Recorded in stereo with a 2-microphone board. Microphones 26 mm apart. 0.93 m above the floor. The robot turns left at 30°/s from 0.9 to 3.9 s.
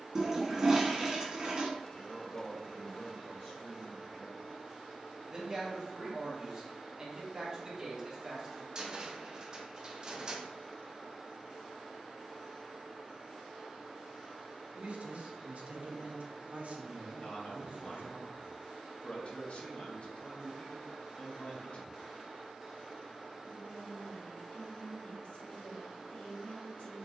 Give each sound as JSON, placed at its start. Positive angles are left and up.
{"t": 0.1, "sound": "a toilet flushing", "side_deg": -20, "distance_m": 1.2}
{"t": 1.9, "sound": "a man speaking", "azimuth_deg": 80, "distance_m": 1.5}
{"t": 5.3, "sound": "a man speaking", "side_deg": -25, "distance_m": 1.5}
{"t": 8.8, "sound": "a cupboard door", "side_deg": -30, "distance_m": 0.7}
{"t": 14.8, "sound": "a man speaking", "side_deg": -60, "distance_m": 1.0}
{"t": 17.2, "sound": "a man speaking", "side_deg": 50, "distance_m": 1.0}
{"t": 23.4, "sound": "a woman speaking", "side_deg": 65, "distance_m": 1.6}